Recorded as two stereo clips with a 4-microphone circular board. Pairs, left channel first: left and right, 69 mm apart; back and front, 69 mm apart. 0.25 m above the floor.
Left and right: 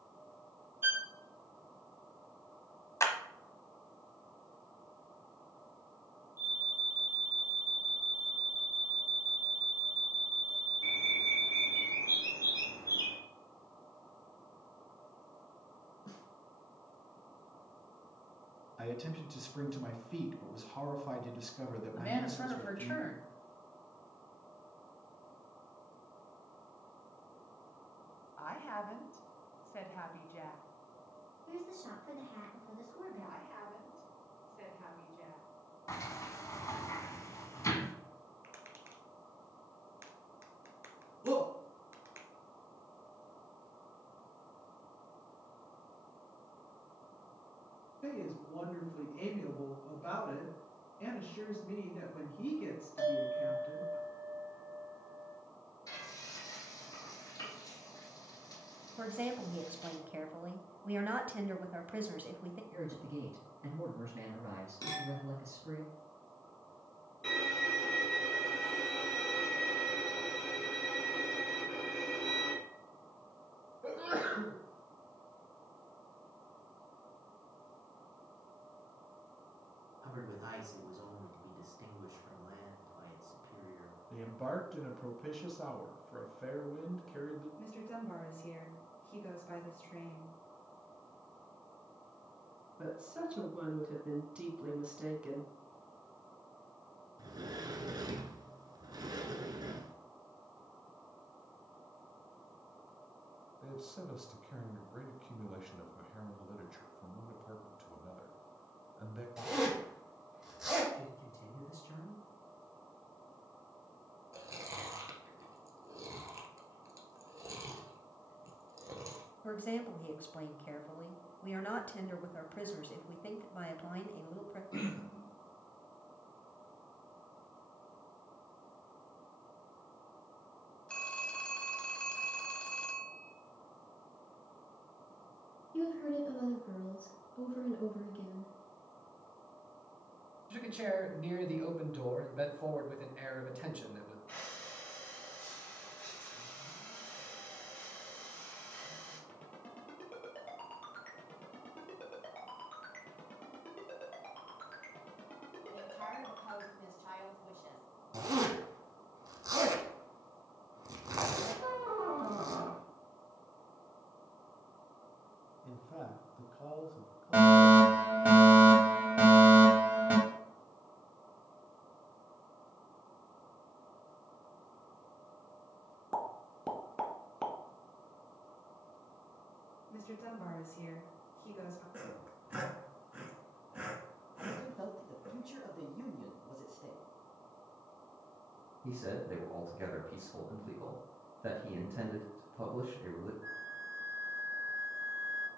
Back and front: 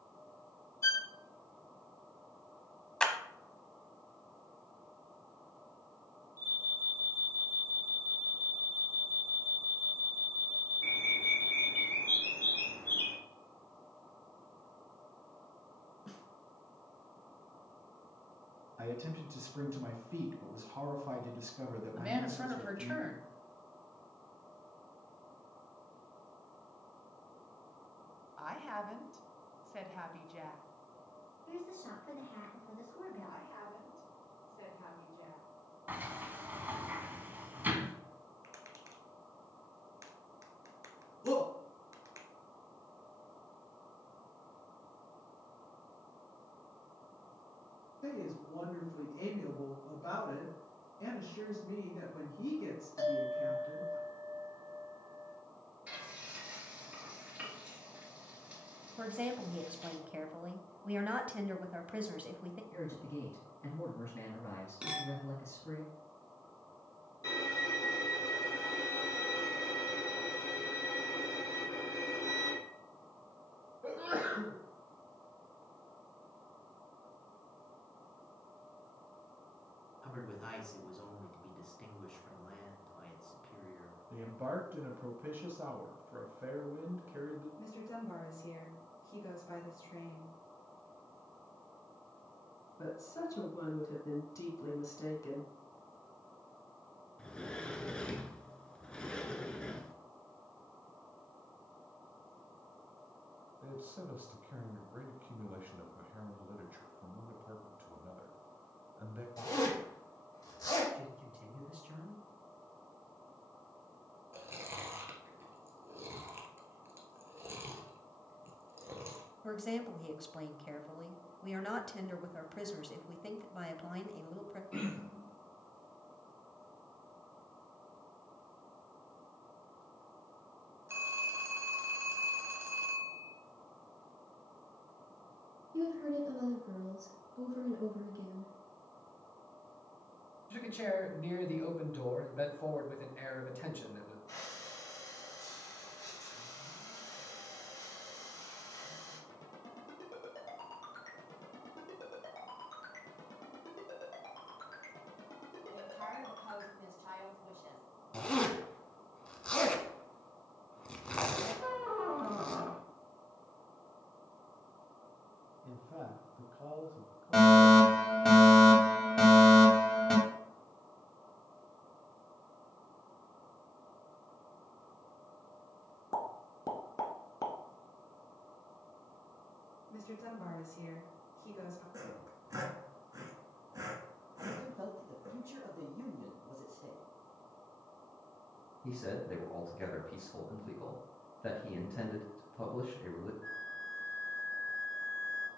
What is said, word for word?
I attempted to spring to my feet, but was horrified to discover that The my man in front muscles of were her deep. turned. I haven't, said Happy Jack. Here's the shop for the hat and for the sword belt. I haven't, said Happy Jack. Whoa! He is wonderfully amiable about it and assures me that when he gets to be a captain... For example, he explained carefully, we are not tender with our prisoners if we think... Carriage at the gate, and Mortimer's man arrives, looking rather like a sprig. Covered with ice, it was only to be distinguished from land by its superior... They embarked in a propitious hour, for a fair wind carried the... Mister Dunbar is here. He goes by this train. But such a one would have been deeply mistaken. They had set us to carrying a great accumulation of Maharan literature from one department to another, and they... Should he continue this journey? For example, he explained carefully, we are not tender with our prisoners if we think that by applying a little pre... You have heard it of other girls, over and over again. He took a chair near the open door and bent forward with an air of attention that was... The entire opposed Miss Child's wishes. In fact, the cause of the Mister Dunbar is here. He goes by... Winston felt that the future of the Union was at stake. He said they were altogether peaceful and legal, that he intended to publish a religion...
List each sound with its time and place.
0.8 s a violin: 140° right, 0.5 m
3.0 s a clap: 110° left, 1.1 m
6.4 s an alarm: 135° right, 4 m
10.8 s a bird: 120° left, 1.7 m
16.1 s a snare drum: 85° left, 1.7 m
18.8 s a man speaking: 5° right, 2.0 m
22.0 s a woman speaking: 60° left, 1.6 m
28.4 s a woman speaking: 80° left, 1.0 m
31.5 s a woman speaking: 135° right, 4 m
33.2 s a woman speaking: 170° right, 4 m
35.9 s a sliding door: 60° left, 1.0 m
38.4 s tapping: 35° right, 1.2 m
41.2 s a shout: 145° right, 2 m
48.0 s a woman speaking: 155° left, 5 m
53.0 s a bell: 150° left, 4.5 m
55.9 s frying: 70° left, 4.5 m
59.0 s a woman speaking: 50° right, 1.0 m
62.7 s a man speaking: 130° right, 4.5 m
64.8 s a clink: 75° left, 1.9 m
67.2 s a violin: 175° left, 3 m
73.8 s a sneeze: 40° right, 1.2 m
80.0 s a man speaking: 100° right, 2.5 m
84.1 s a man speaking: straight ahead, 1.0 m
87.6 s a woman speaking: 155° left, 4 m
92.8 s a woman speaking: 160° right, 1.8 m
97.2 s a sliding door: 105° right, 0.8 m
103.6 s a man speaking: 15° right, 1.2 m
109.4 s a zipper: 175° right, 4.5 m
110.9 s a man speaking: 65° left, 2.5 m
114.3 s chewing: 50° right, 1.5 m
119.4 s a woman speaking: 95° left, 1.0 m
124.7 s throat clearing: 105° left, 2.5 m
130.9 s a phone ringing: 25° left, 1.2 m
135.7 s a woman speaking: 25° left, 3 m
140.5 s a man speaking: 145° right, 1.6 m
144.3 s breathing: 155° left, 4.5 m
149.3 s a ringtone: 160° left, 2.5 m
155.7 s a woman speaking: 45° right, 2.5 m
158.1 s a zipper: 105° right, 1.2 m
161.6 s a squeak: 75° right, 1.0 m
165.6 s a man speaking: 20° left, 1.1 m
167.3 s a fire alarm: 110° right, 2.5 m
176.1 s a pop: 165° left, 1.1 m
179.9 s a woman speaking: 140° left, 4.5 m
181.9 s sawing: 20° right, 2.5 m
184.4 s a man speaking: 10° right, 1.4 m
188.8 s a man speaking: 120° right, 1.7 m
193.4 s a flute: 110° right, 0.7 m